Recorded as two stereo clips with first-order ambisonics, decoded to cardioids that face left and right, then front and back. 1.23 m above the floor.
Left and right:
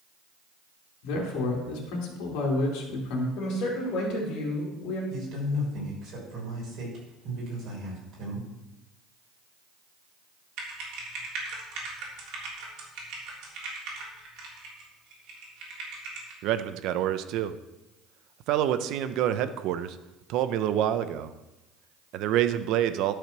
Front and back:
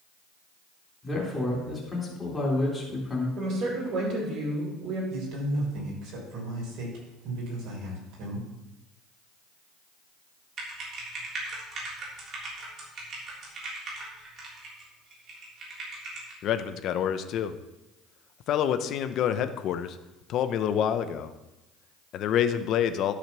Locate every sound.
1.0 s a man speaking: 80° left, 3.5 m
3.4 s a woman speaking: 130° left, 2.5 m
5.1 s a man speaking: 145° right, 5.5 m
10.6 s typing on a keyboard: 125° right, 3.5 m
16.4 s a man speaking: 50° right, 0.7 m